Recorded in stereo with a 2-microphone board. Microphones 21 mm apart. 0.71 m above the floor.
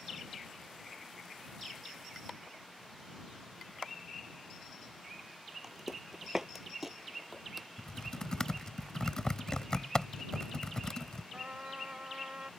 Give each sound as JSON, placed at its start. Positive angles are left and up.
{"t": 5.6, "sound": "footsteps", "side_deg": -25}
{"t": 7.8, "sound": "typing on a keyboard", "side_deg": 35}
{"t": 11.3, "sound": "a trumpet", "side_deg": -75}